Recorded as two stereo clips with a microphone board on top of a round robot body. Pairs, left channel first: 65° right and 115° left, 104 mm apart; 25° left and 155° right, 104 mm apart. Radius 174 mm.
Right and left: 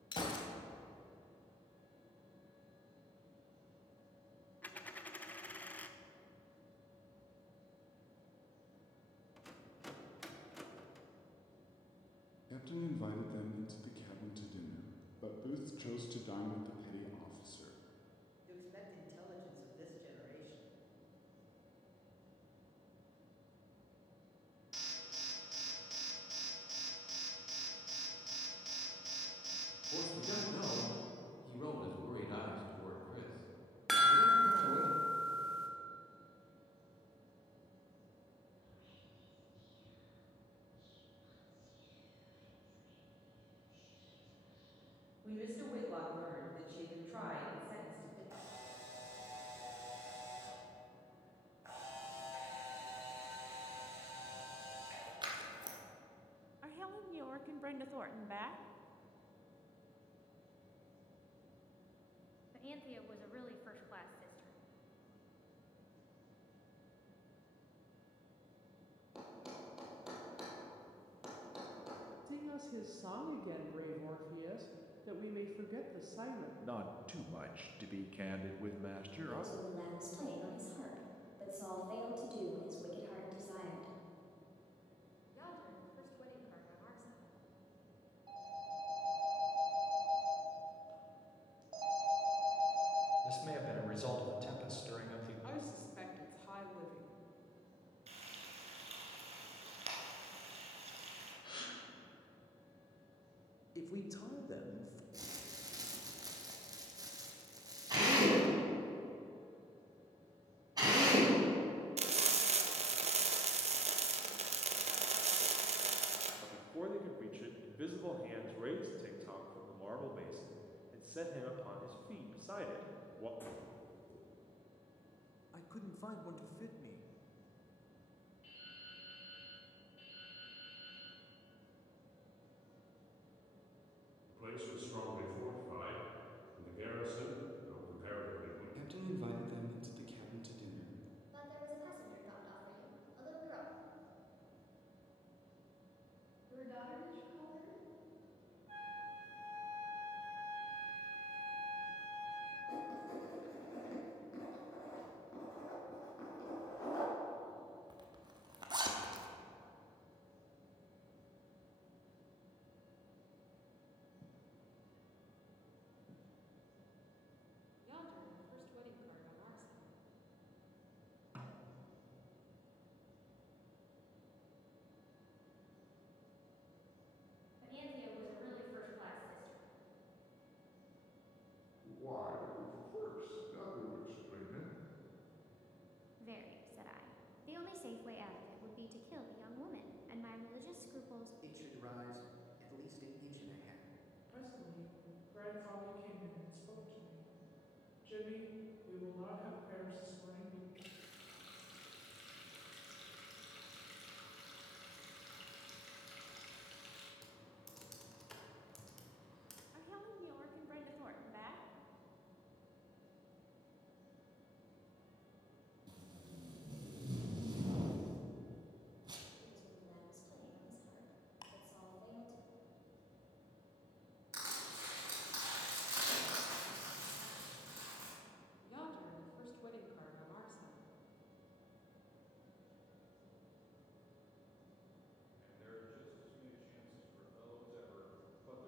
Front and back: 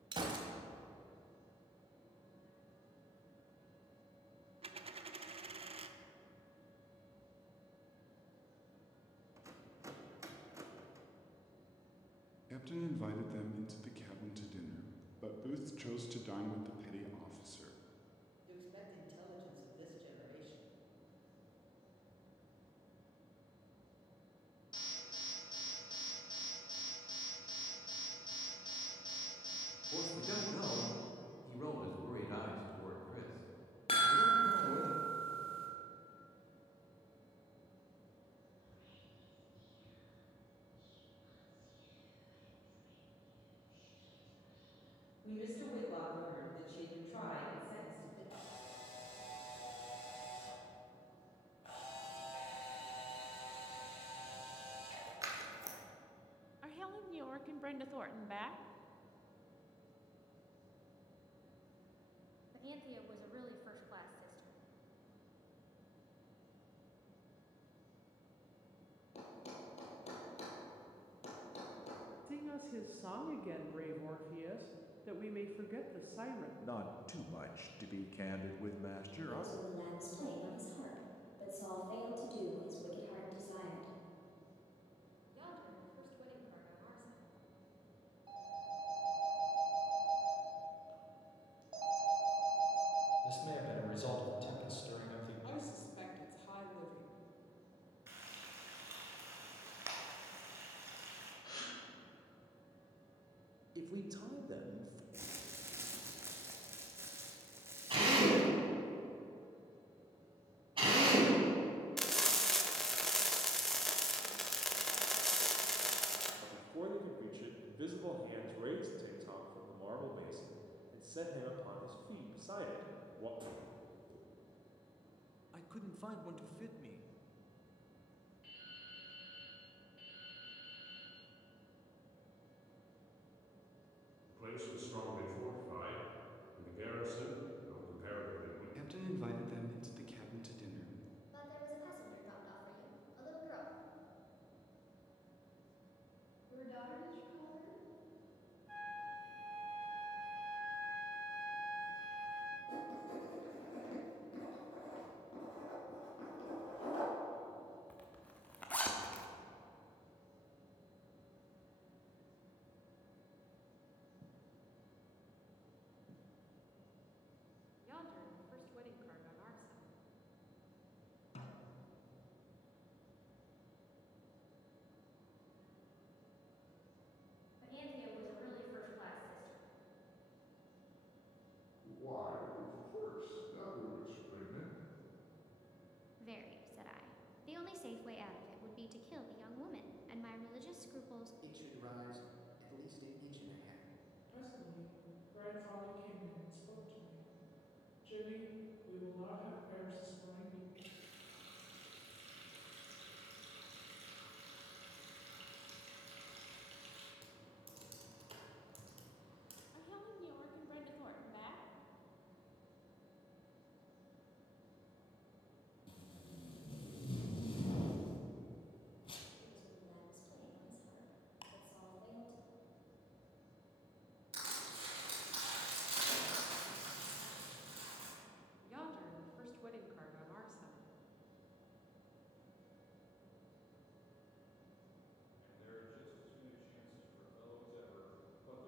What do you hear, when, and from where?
0.1 s a gunshot: 115° right, 1.4 m
4.6 s a dropped coin: 140° right, 0.7 m
9.4 s a rattle: 160° right, 1.4 m
12.5 s a man speaking: 70° right, 1.1 m
18.5 s a man speaking: straight behind, 2.5 m
24.7 s an alarm: 25° left, 2.5 m
29.9 s a man speaking: 35° right, 2.5 m
33.9 s a chime: 25° left, 2 m
38.6 s whispering: 20° right, 3 m
45.2 s a woman speaking: 40° left, 2.5 m
48.3 s a camera shutter: 50° left, 3.5 m
55.2 s scissors: 150° left, 1.9 m
56.6 s a woman speaking: 130° left, 0.8 m
62.5 s a woman speaking: 140° right, 1.2 m
69.2 s a thud: 30° left, 2 m
72.3 s a woman speaking: 135° left, 0.9 m
76.6 s a man speaking: 50° left, 0.9 m
79.3 s a woman speaking: 30° left, 3.5 m
85.3 s a woman speaking: 130° right, 2.5 m
88.3 s a phone ringing: 160° left, 2 m
93.2 s a man speaking: 15° left, 2.5 m
95.4 s a woman speaking: 10° left, 2 m
98.1 s frying: 135° left, 1.3 m
101.4 s a gasp: 25° right, 2.5 m
103.8 s a man speaking: 115° right, 1.4 m
105.1 s crumpling: 145° left, 1.7 m
107.9 s a drill: 165° left, 3.5 m
112.0 s frying: 110° left, 1.0 m
116.4 s a man speaking: 175° right, 1.2 m
123.4 s breathing: 135° right, 1.8 m
125.5 s a man speaking: 80° right, 1.2 m
128.4 s dripping: 70° right, 4.5 m
134.3 s a man speaking: 145° left, 3 m
138.8 s a man speaking: 120° left, 1.9 m
141.3 s a woman speaking: 70° left, 3 m
146.5 s a woman speaking: 40° left, 3 m
148.7 s a flute: 110° left, 4 m
152.7 s writing: 10° right, 4.5 m
157.9 s a zipper: 95° left, 1.5 m
164.2 s footsteps: 125° right, 1.4 m; by 166.3 s straight behind, 2.5 m
167.8 s a woman speaking: 125° left, 1.8 m
171.3 s a snare drum: 35° left, 1.0 m
177.6 s a woman speaking: 75° left, 4 m
181.8 s a man speaking: 5° left, 2 m
186.2 s a woman speaking: 125° left, 1.3 m
191.4 s a man speaking: 170° left, 1.8 m
194.3 s a woman speaking: 5° left, 2.5 m
200.8 s a running tap: 160° right, 2.5 m
207.2 s typing on a keyboard: 155° right, 2 m
209.7 s a woman speaking: 50° left, 1.3 m
215.9 s tape being pulled: 65° left, 1.1 m
219.4 s a woman speaking: 15° right, 3.5 m
221.4 s ticking: 15° right, 0.7 m
224.3 s crushing: 175° left, 4 m
228.6 s a woman speaking: 80° right, 1.9 m
235.4 s a man speaking: 35° left, 2.5 m